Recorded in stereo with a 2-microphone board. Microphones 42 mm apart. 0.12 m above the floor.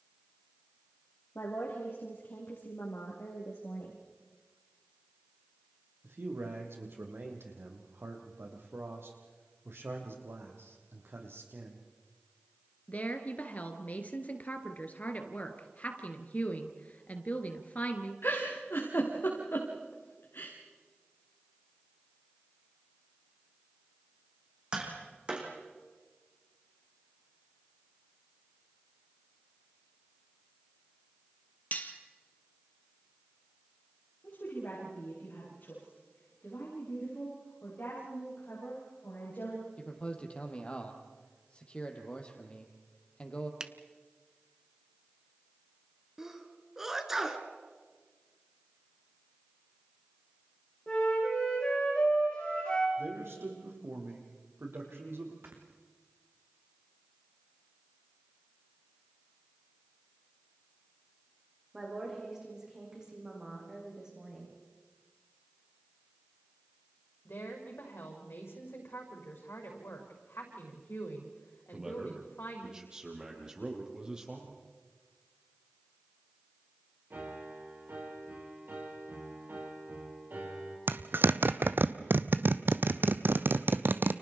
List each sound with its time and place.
1.4 s a woman speaking: 70° left (ahead or behind), 4 m
6.0 s a man speaking: 70° right (ahead or behind), 4.5 m
12.9 s a woman speaking: 35° left (ahead or behind), 2 m
18.2 s a giggle: 60° left (ahead or behind), 5 m
24.7 s tapping: 20° right (ahead or behind), 4.5 m
31.7 s cutlery clinking: 40° left (ahead or behind), 2 m
34.2 s a woman speaking: 50° left (ahead or behind), 8 m
39.8 s a man speaking: 30° left (ahead or behind), 3.5 m
43.6 s a finger snap: 20° right (ahead or behind), 1.0 m
46.2 s a sneeze: 10° right (ahead or behind), 1.8 m
50.9 s a flute: 20° left (ahead or behind), 9 m
53.0 s a man speaking: 75° right (ahead or behind), 5.5 m
55.4 s snoring: 60° right (ahead or behind), 4 m
61.7 s a woman speaking: 20° right (ahead or behind), 7.5 m
67.2 s a woman speaking: 75° left (ahead or behind), 6.5 m
71.7 s a man speaking: 15° right (ahead or behind), 5 m
77.1 s a piano: 50° right (ahead or behind), 3 m
80.9 s a zipper: 60° right (ahead or behind), 0.8 m